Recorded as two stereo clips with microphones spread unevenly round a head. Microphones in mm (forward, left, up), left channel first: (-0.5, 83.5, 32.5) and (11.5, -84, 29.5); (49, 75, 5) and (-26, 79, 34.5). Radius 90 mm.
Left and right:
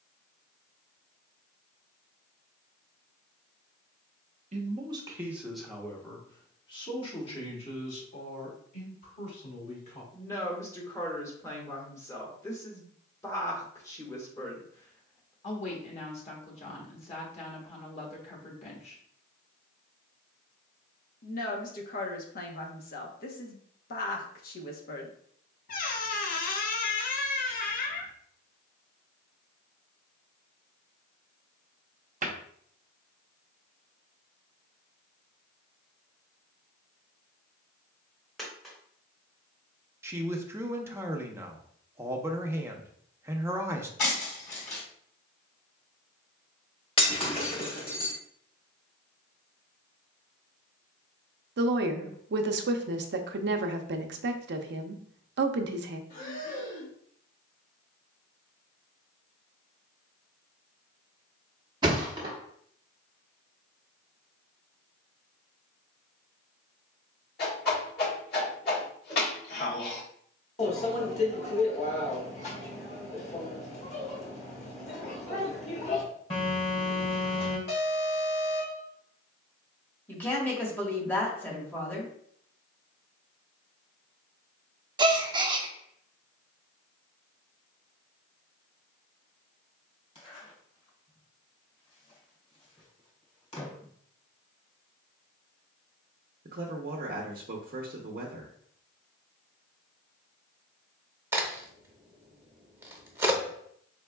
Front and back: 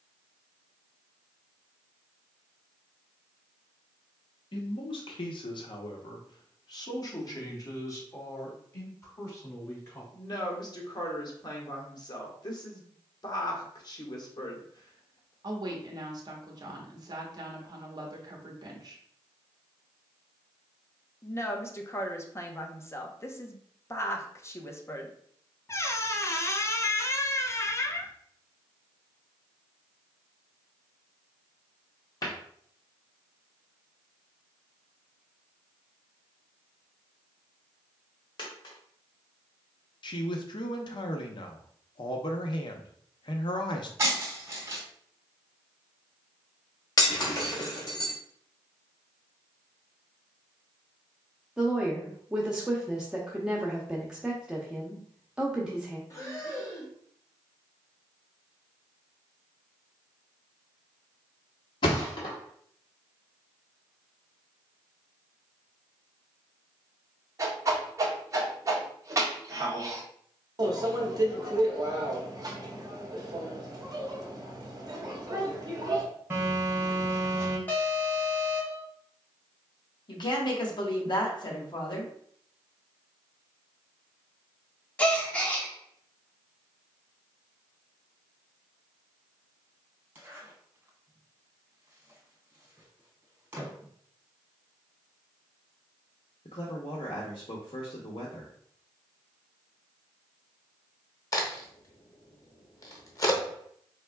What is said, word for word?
In most cases, however, social changes are impersonally caused. No, Mister Carter is playing by himself. This is Bach, she whispered. I'll wait, announced Uncle John, and sat down upon a leather covered bench. No, Mister Carter is playing by himself. This is Bach, she whispered. She withdrew entirely now, all but her hand, and her eyes. The lawyer, with a swiftness that could never have been expected of him, opened his hand. Ow. Oh, someone didn't clear. Wow. You can't make us believe that, said her father. The clever water adder spoke first of the weather.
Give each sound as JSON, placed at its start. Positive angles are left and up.
{"t": 4.5, "sound": "a man speaking", "azimuth_deg": -35, "distance_m": 0.8}
{"t": 10.1, "sound": "a woman speaking", "azimuth_deg": 20, "distance_m": 1.4}
{"t": 15.4, "sound": "a woman speaking", "azimuth_deg": 150, "distance_m": 1.0}
{"t": 21.2, "sound": "a woman speaking", "azimuth_deg": 55, "distance_m": 1.0}
{"t": 25.7, "sound": "a squeak", "azimuth_deg": 60, "distance_m": 0.5}
{"t": 32.2, "sound": "a cupboard door", "azimuth_deg": -45, "distance_m": 0.7}
{"t": 38.4, "sound": "a dropped coin", "azimuth_deg": 5, "distance_m": 1.2}
{"t": 40.0, "sound": "a man speaking", "azimuth_deg": -10, "distance_m": 0.7}
{"t": 44.0, "sound": "breaking glass", "azimuth_deg": 140, "distance_m": 2.5}
{"t": 47.0, "sound": "breaking glass", "azimuth_deg": 35, "distance_m": 2.0}
{"t": 51.6, "sound": "a woman speaking", "azimuth_deg": -90, "distance_m": 0.6}
{"t": 56.1, "sound": "breathing", "azimuth_deg": 50, "distance_m": 1.4}
{"t": 61.8, "sound": "a thud", "azimuth_deg": -35, "distance_m": 0.9}
{"t": 67.4, "sound": "a whoosh", "azimuth_deg": 130, "distance_m": 1.6}
{"t": 70.6, "sound": "a microwave", "azimuth_deg": 145, "distance_m": 1.2}
{"t": 76.3, "sound": "a phone buzzing", "azimuth_deg": 145, "distance_m": 1.6}
{"t": 77.7, "sound": "an alarm", "azimuth_deg": 65, "distance_m": 1.6}
{"t": 80.1, "sound": "a woman speaking", "azimuth_deg": 15, "distance_m": 1.4}
{"t": 85.0, "sound": "a gasp", "azimuth_deg": -35, "distance_m": 0.6}
{"t": 90.2, "sound": "a zipper", "azimuth_deg": 145, "distance_m": 1.6}
{"t": 96.5, "sound": "a man speaking", "azimuth_deg": -45, "distance_m": 0.7}
{"t": 101.3, "sound": "a crack", "azimuth_deg": -10, "distance_m": 1.0}